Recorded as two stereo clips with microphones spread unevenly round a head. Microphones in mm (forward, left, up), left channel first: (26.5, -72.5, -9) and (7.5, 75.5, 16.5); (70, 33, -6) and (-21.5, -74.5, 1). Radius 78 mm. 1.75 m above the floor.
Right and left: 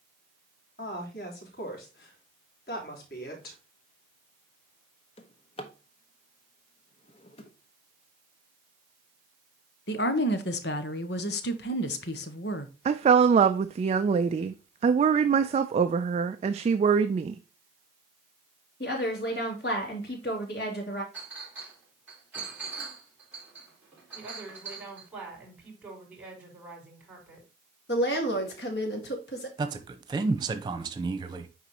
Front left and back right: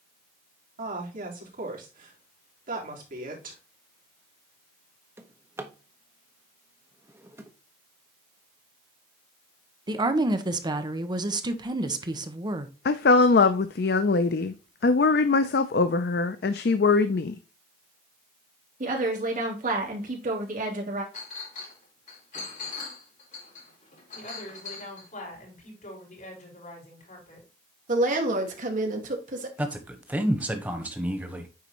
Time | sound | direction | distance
0.8 | a woman speaking | 110° right | 3.5 m
5.2 | a drawer | 90° right | 1.0 m
9.9 | a woman speaking | 75° right | 1.0 m
12.8 | a woman speaking | 50° left | 0.5 m
18.8 | a woman speaking | 110° right | 3 m
21.1 | a clink | 20° left | 4 m
24.1 | a woman speaking | 20° left | 5.5 m
27.9 | a woman speaking | 100° right | 2.0 m
29.6 | a man speaking | 150° left | 0.8 m